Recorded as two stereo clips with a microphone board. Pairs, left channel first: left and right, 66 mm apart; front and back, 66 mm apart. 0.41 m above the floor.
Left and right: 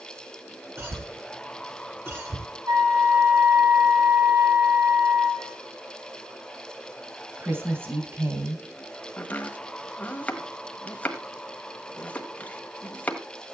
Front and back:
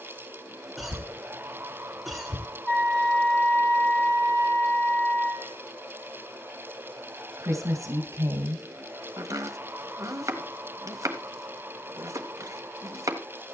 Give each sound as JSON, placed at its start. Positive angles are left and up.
{"t": 0.8, "sound": "a cough", "azimuth_deg": -90, "distance_m": 1.4}
{"t": 2.7, "sound": "a flute", "azimuth_deg": -70, "distance_m": 6.5}
{"t": 7.4, "sound": "a woman speaking", "azimuth_deg": -145, "distance_m": 2.5}
{"t": 9.2, "sound": "chopping", "azimuth_deg": 155, "distance_m": 1.4}